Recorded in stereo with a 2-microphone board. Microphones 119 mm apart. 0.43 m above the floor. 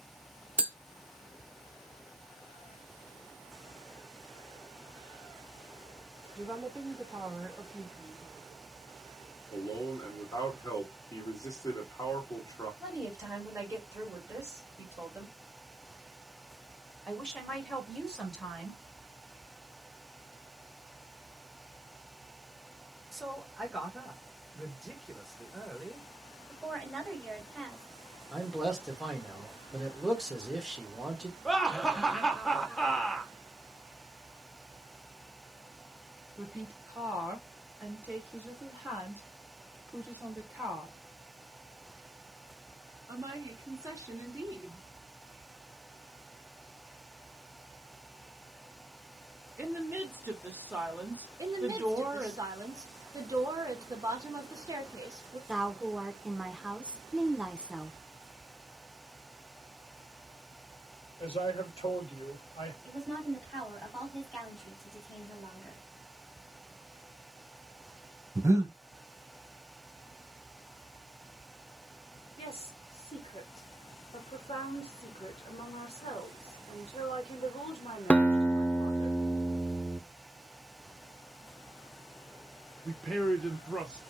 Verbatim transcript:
Developing the power of nuclear. Alone and without help, he resisted a powerful trial. Plenty of time when I get through with this, he told them. I wish I might help you sometime. So I got up, ridiculously early. Before another year had passed. I'm blessed if I know, but it looks as if she wanted... Repeat car and take his little hand, put it on the car. A mighty concession indeed. In the midst of the silence, in the, the midst door of the is... silence, the door is the bottom of the staircase. Thou who art in my house, name thyself. As I have told you, I... It was not in the power of all his gallantry to detain her longer. Mm-hmm. Yes, secret. A profound secret among ourselves, until I can divulge my marriage to my father. We parried and thrust,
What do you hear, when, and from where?
0.6 s tapping: 10° right (ahead or behind), 0.6 m
6.3 s a woman speaking: 10° right (ahead or behind), 2 m
9.5 s a man speaking: 30° left (ahead or behind), 1.5 m
12.8 s a woman speaking: 25° right (ahead or behind), 2 m
17.1 s a woman speaking: 5° left (ahead or behind), 1.4 m
23.1 s a man speaking: centre (ahead or behind), 1.3 m
26.5 s a woman speaking: 10° left (ahead or behind), 2.5 m
28.3 s a man speaking: 5° left (ahead or behind), 1.2 m
31.4 s laughter: 5° left (ahead or behind), 0.9 m
36.4 s a woman speaking: 15° right (ahead or behind), 0.9 m
43.1 s a woman speaking: 30° right (ahead or behind), 1.4 m
49.6 s a woman speaking: 15° right (ahead or behind), 1.0 m
51.4 s a woman speaking: 30° right (ahead or behind), 0.9 m
55.5 s a woman speaking: 10° right (ahead or behind), 0.7 m
61.2 s a man speaking: 50° left (ahead or behind), 1.3 m
62.8 s a woman speaking: 5° left (ahead or behind), 2.5 m
68.3 s breathing: 25° right (ahead or behind), 0.9 m
72.4 s a woman speaking: 50° left (ahead or behind), 1.1 m
78.1 s a guitar: 10° left (ahead or behind), 0.5 m
82.8 s a man speaking: 5° left (ahead or behind), 0.9 m